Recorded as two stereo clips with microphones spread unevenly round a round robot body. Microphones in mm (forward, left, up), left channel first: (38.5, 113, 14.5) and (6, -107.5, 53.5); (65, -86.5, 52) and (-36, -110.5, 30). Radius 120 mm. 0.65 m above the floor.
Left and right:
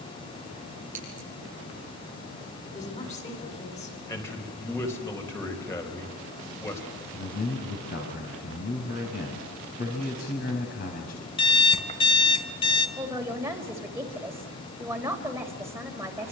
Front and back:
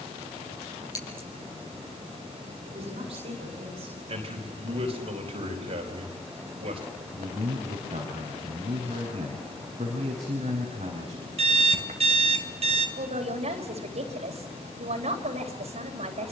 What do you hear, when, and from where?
0.9 s scissors: 40° right, 7 m
2.6 s a woman speaking: 145° left, 8 m
4.1 s a man speaking: 160° left, 4 m
7.1 s a man speaking: 135° left, 4 m
11.4 s an alarm clock: 150° left, 1.7 m
13.0 s a man speaking: straight behind, 3 m